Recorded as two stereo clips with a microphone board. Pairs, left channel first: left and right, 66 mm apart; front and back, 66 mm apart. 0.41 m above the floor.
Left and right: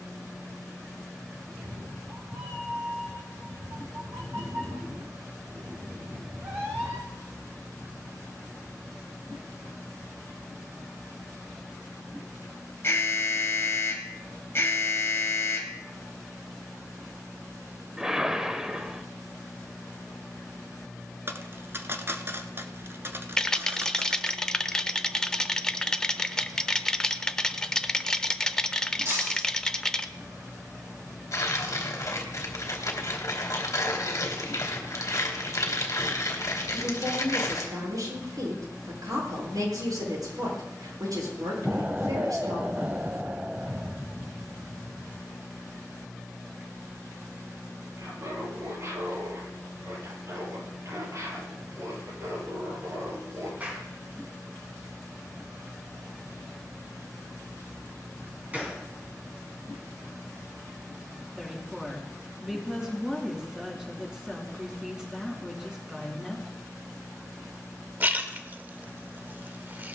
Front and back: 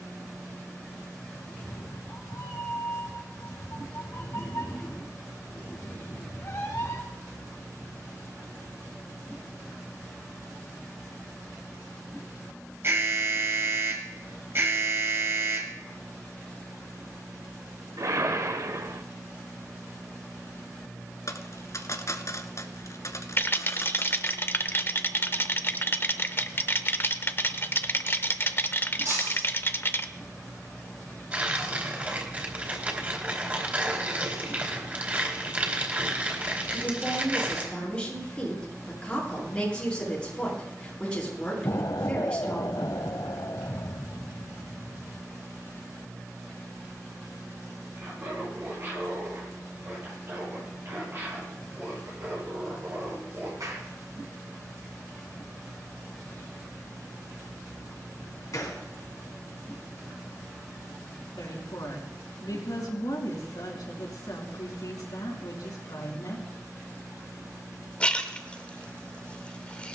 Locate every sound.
1.5 s a cat meowing: 45° right, 3 m
12.8 s an alarm: 135° left, 1.5 m
18.0 s a whoosh: 170° right, 0.8 m
21.3 s a dropped coin: 40° right, 1.0 m
23.4 s a rattle: 15° left, 0.6 m
29.1 s breaking glass: 135° right, 9.5 m
31.3 s tearing paper: 120° left, 2.5 m
36.7 s a woman speaking: 75° right, 7 m
41.6 s an explosion: 25° right, 0.6 m
48.0 s laughter: 130° right, 9.5 m
53.6 s a clap: 155° right, 4 m
58.5 s a gunshot: 25° right, 3 m
61.4 s a woman speaking: 10° right, 4 m
68.0 s a splash: 60° right, 1.0 m